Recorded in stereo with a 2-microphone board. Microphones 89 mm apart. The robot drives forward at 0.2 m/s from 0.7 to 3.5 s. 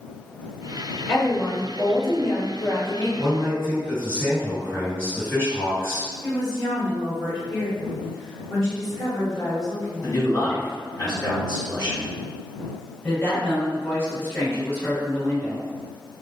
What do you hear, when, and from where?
1.1 s a woman speaking: 20° left (ahead or behind), 1.4 m; by 3.1 s 25° left (ahead or behind), 1.2 m
3.2 s a man speaking: 25° left (ahead or behind), 1.9 m; by 6.1 s 20° left (ahead or behind), 2.0 m
6.2 s a woman speaking: 10° left (ahead or behind), 1.4 m
10.0 s a man speaking: 40° left (ahead or behind), 1.6 m
13.0 s a woman speaking: 25° left (ahead or behind), 1.1 m